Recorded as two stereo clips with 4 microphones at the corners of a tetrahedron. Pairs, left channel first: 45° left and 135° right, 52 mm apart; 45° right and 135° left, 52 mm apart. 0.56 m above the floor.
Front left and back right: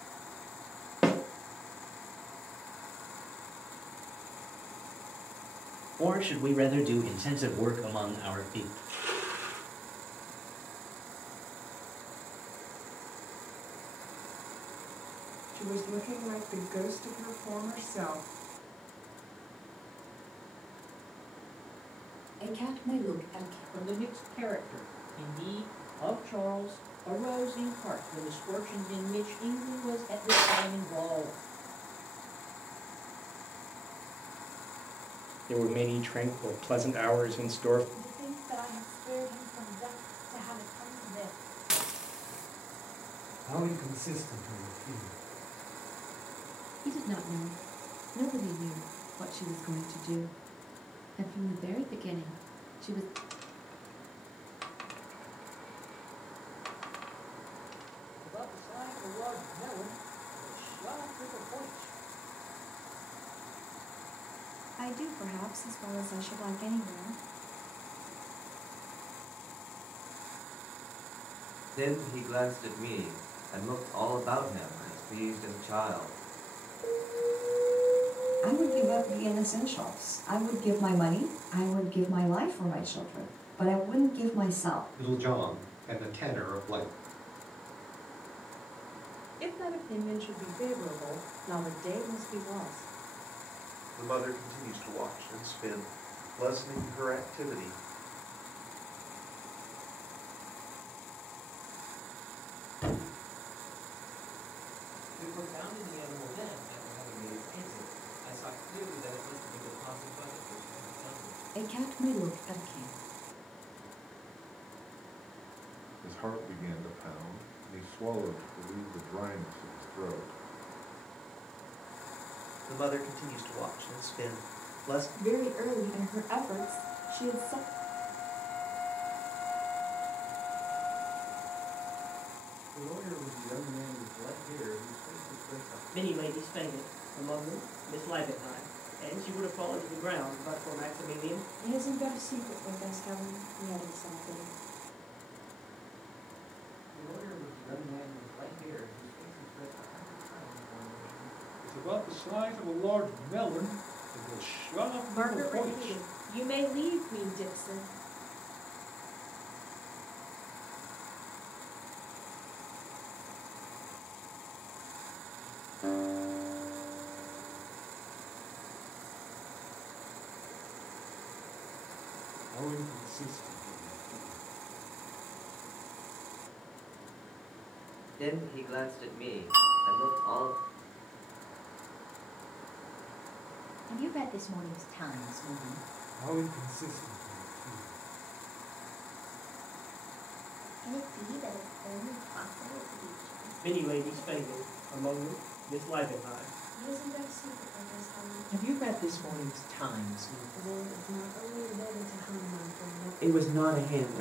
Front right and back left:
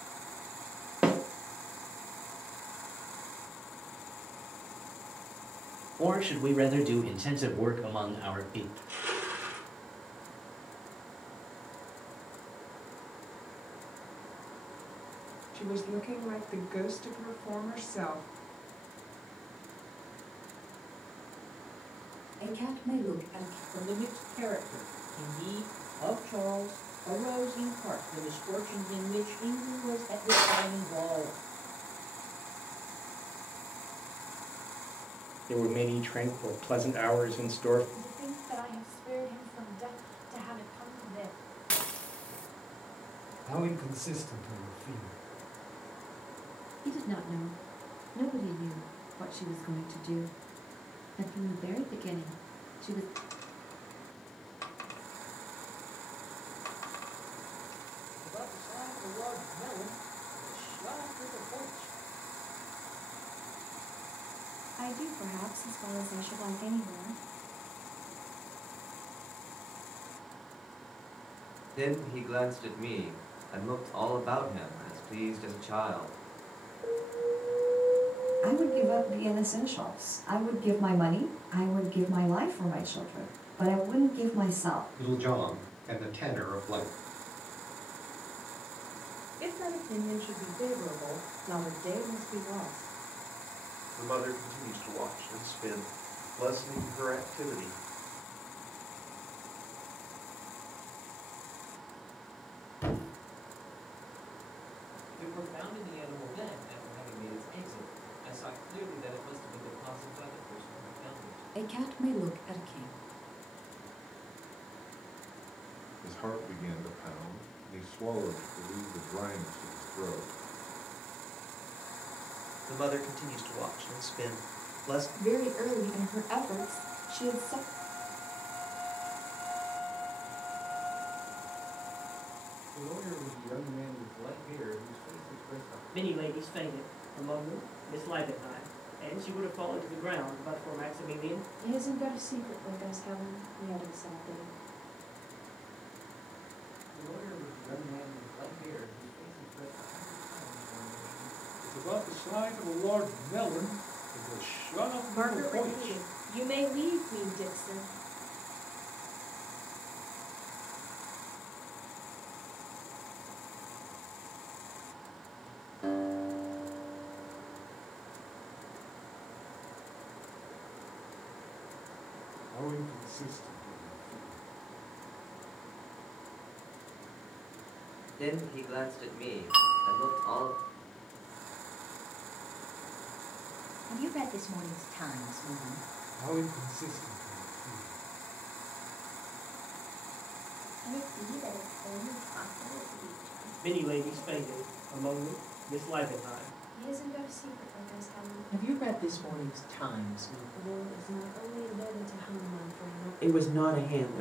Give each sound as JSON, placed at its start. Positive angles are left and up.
{"t": 1.0, "sound": "a snare drum", "azimuth_deg": 150, "distance_m": 0.6}
{"t": 6.0, "sound": "a man speaking", "azimuth_deg": -175, "distance_m": 0.9}
{"t": 8.8, "sound": "crushing", "azimuth_deg": 180, "distance_m": 1.6}
{"t": 15.5, "sound": "a woman speaking", "azimuth_deg": -110, "distance_m": 1.1}
{"t": 22.4, "sound": "a woman speaking", "azimuth_deg": 150, "distance_m": 2.0}
{"t": 23.7, "sound": "a man speaking", "azimuth_deg": 135, "distance_m": 1.0}
{"t": 30.3, "sound": "crushing", "azimuth_deg": 170, "distance_m": 1.8}
{"t": 35.5, "sound": "a man speaking", "azimuth_deg": -55, "distance_m": 0.6}
{"t": 37.9, "sound": "a woman speaking", "azimuth_deg": -150, "distance_m": 1.0}
{"t": 41.7, "sound": "dishes clattering", "azimuth_deg": -65, "distance_m": 0.5}
{"t": 43.5, "sound": "a man speaking", "azimuth_deg": -140, "distance_m": 1.4}
{"t": 46.9, "sound": "a woman speaking", "azimuth_deg": -35, "distance_m": 0.6}
{"t": 53.1, "sound": "a dropped coin", "azimuth_deg": -45, "distance_m": 0.5}
{"t": 58.1, "sound": "a man speaking", "azimuth_deg": -120, "distance_m": 1.6}
{"t": 64.8, "sound": "a woman speaking", "azimuth_deg": 120, "distance_m": 0.8}
{"t": 71.8, "sound": "a man speaking", "azimuth_deg": -155, "distance_m": 1.1}
{"t": 76.8, "sound": "an alarm", "azimuth_deg": -170, "distance_m": 2.5}
{"t": 78.4, "sound": "a woman speaking", "azimuth_deg": 100, "distance_m": 1.3}
{"t": 85.0, "sound": "a man speaking", "azimuth_deg": -170, "distance_m": 2.0}
{"t": 89.4, "sound": "a woman speaking", "azimuth_deg": 145, "distance_m": 1.9}
{"t": 94.0, "sound": "a man speaking", "azimuth_deg": 180, "distance_m": 2.0}
{"t": 96.8, "sound": "an explosion", "azimuth_deg": -175, "distance_m": 1.5}
{"t": 102.8, "sound": "a thud", "azimuth_deg": -10, "distance_m": 1.0}
{"t": 105.1, "sound": "a man speaking", "azimuth_deg": -160, "distance_m": 2.0}
{"t": 111.5, "sound": "a woman speaking", "azimuth_deg": 55, "distance_m": 0.6}
{"t": 116.0, "sound": "a man speaking", "azimuth_deg": -110, "distance_m": 0.7}
{"t": 122.7, "sound": "a man speaking", "azimuth_deg": 40, "distance_m": 0.8}
{"t": 125.2, "sound": "a woman speaking", "azimuth_deg": -145, "distance_m": 0.9}
{"t": 126.6, "sound": "a flute", "azimuth_deg": 25, "distance_m": 1.0}
{"t": 132.8, "sound": "a man speaking", "azimuth_deg": -140, "distance_m": 1.1}
{"t": 135.9, "sound": "a man speaking", "azimuth_deg": 55, "distance_m": 1.4}
{"t": 141.6, "sound": "a woman speaking", "azimuth_deg": 135, "distance_m": 1.2}
{"t": 147.0, "sound": "a man speaking", "azimuth_deg": -170, "distance_m": 2.0}
{"t": 151.6, "sound": "a man speaking", "azimuth_deg": -70, "distance_m": 0.8}
{"t": 155.1, "sound": "a woman speaking", "azimuth_deg": 90, "distance_m": 0.8}
{"t": 165.8, "sound": "a guitar", "azimuth_deg": 25, "distance_m": 0.7}
{"t": 172.5, "sound": "a man speaking", "azimuth_deg": -75, "distance_m": 0.7}
{"t": 178.2, "sound": "a man speaking", "azimuth_deg": 20, "distance_m": 1.0}
{"t": 179.5, "sound": "a bell", "azimuth_deg": -160, "distance_m": 0.6}
{"t": 183.9, "sound": "a woman speaking", "azimuth_deg": 70, "distance_m": 0.7}
{"t": 186.2, "sound": "a man speaking", "azimuth_deg": -165, "distance_m": 0.9}
{"t": 190.8, "sound": "a woman speaking", "azimuth_deg": 160, "distance_m": 1.1}
{"t": 193.6, "sound": "a man speaking", "azimuth_deg": 65, "distance_m": 1.1}
{"t": 196.7, "sound": "a woman speaking", "azimuth_deg": -135, "distance_m": 1.6}
{"t": 198.5, "sound": "a woman speaking", "azimuth_deg": -35, "distance_m": 0.9}
{"t": 200.6, "sound": "a woman speaking", "azimuth_deg": -120, "distance_m": 1.7}
{"t": 203.2, "sound": "a woman speaking", "azimuth_deg": -90, "distance_m": 1.0}